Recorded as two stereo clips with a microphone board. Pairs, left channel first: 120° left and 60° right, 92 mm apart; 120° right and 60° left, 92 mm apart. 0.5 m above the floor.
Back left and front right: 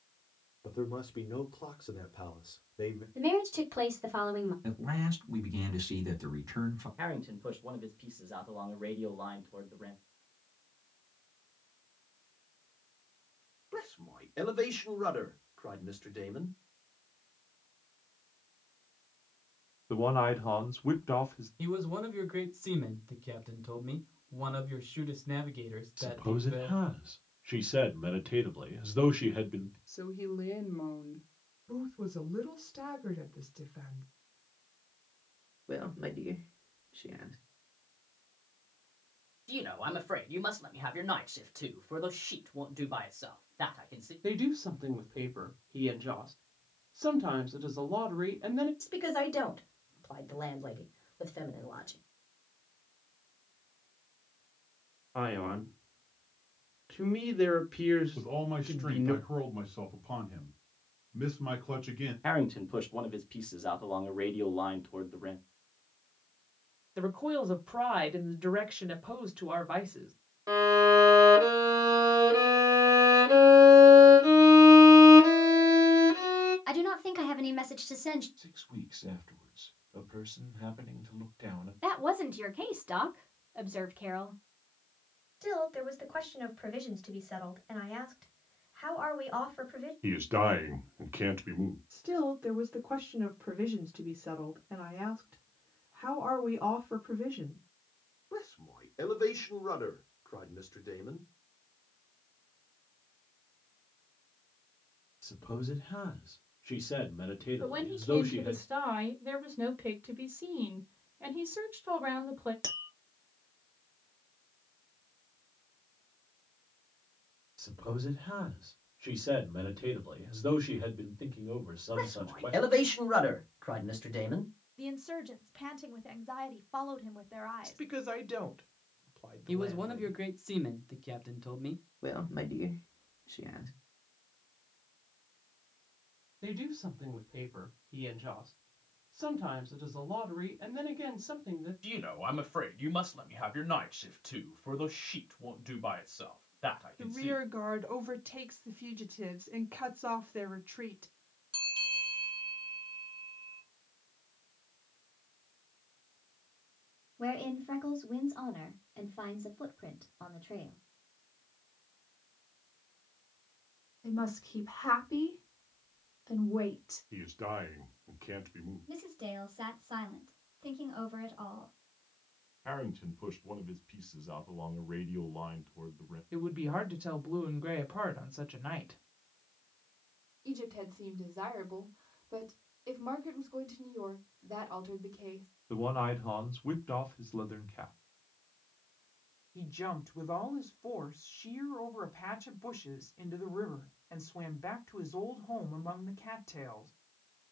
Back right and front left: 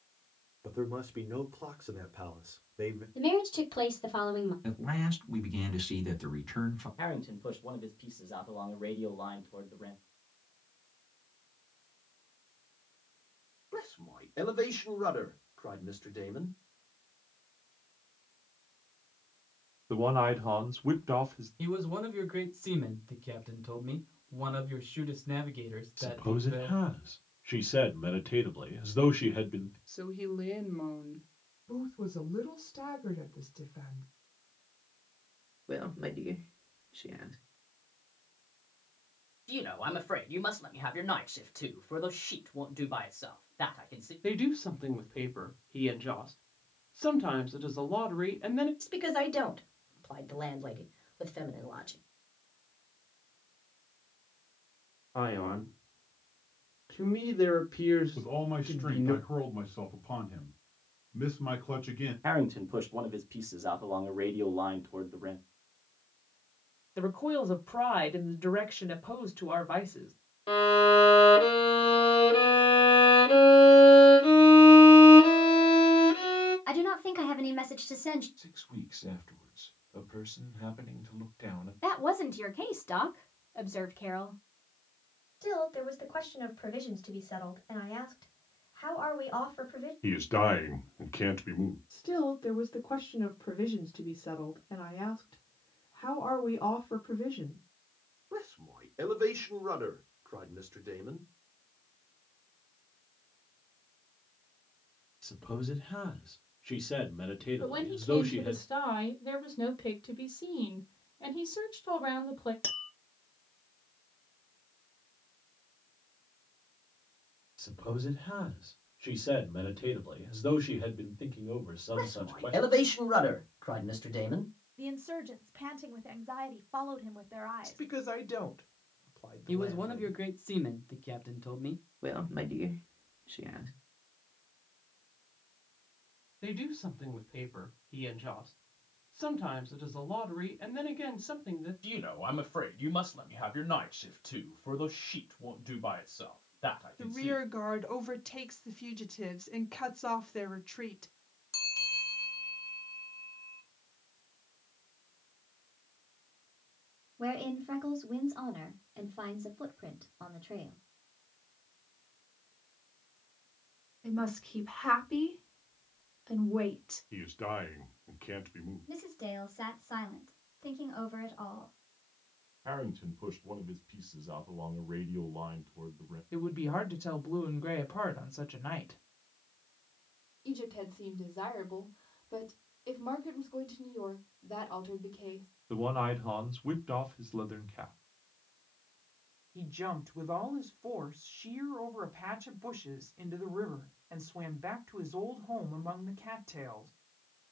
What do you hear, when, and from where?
0.6 s a man speaking: 115° left, 1.1 m
3.1 s a woman speaking: 115° right, 1.6 m
4.6 s a man speaking: 35° right, 1.7 m
7.0 s a man speaking: 135° right, 1.3 m
13.7 s a man speaking: 145° right, 1.6 m
19.9 s a man speaking: 80° left, 0.8 m
21.6 s a man speaking: straight ahead, 1.4 m
26.0 s a man speaking: 110° right, 0.8 m
29.9 s a woman speaking: 160° left, 0.9 m
31.7 s a woman speaking: 155° right, 2 m
35.7 s a man speaking: 15° right, 1.4 m
39.5 s a man speaking: 80° right, 1.1 m
44.2 s a woman speaking: 45° right, 0.9 m
48.8 s a woman speaking: 165° left, 1.3 m
55.1 s a man speaking: 150° right, 1.1 m
58.1 s a man speaking: 135° right, 1.3 m
62.2 s a man speaking: 50° left, 0.9 m
67.0 s a woman speaking: 120° right, 1.0 m
70.5 s a violin: 110° right, 0.9 m
76.7 s a woman speaking: 155° right, 1.4 m
78.4 s a man speaking: 80° right, 1.6 m
81.8 s a woman speaking: 110° right, 0.9 m
85.4 s a woman speaking: 150° right, 2 m
90.0 s a man speaking: 100° right, 0.9 m
91.9 s a woman speaking: 125° right, 1.0 m
98.3 s a man speaking: 95° left, 1.1 m
105.2 s a man speaking: 160° left, 0.9 m
107.6 s a woman speaking: 120° right, 1.4 m
112.6 s tapping: 100° right, 0.9 m
117.6 s a man speaking: 90° right, 1.7 m
122.0 s a man speaking: 140° right, 2 m
124.8 s a woman speaking: 20° left, 0.9 m
127.6 s a woman speaking: 135° right, 0.8 m
129.5 s a man speaking: 140° right, 0.7 m
132.0 s a man speaking: 115° left, 1.0 m
136.4 s a woman speaking: 50° right, 1.6 m
141.8 s a man speaking: 145° right, 2 m
147.0 s a woman speaking: 50° right, 0.7 m
151.5 s a bell: 70° right, 0.9 m
157.2 s a woman speaking: 75° left, 1.3 m
164.0 s a woman speaking: 160° left, 1.2 m
167.1 s a man speaking: 65° right, 0.8 m
168.9 s a woman speaking: 75° right, 1.7 m
172.7 s a man speaking: 40° left, 1.2 m
176.3 s a woman speaking: 120° right, 0.8 m
180.4 s a woman speaking: 100° right, 1.6 m
185.7 s a man speaking: 110° left, 1.0 m
189.6 s a woman speaking: 90° left, 1.1 m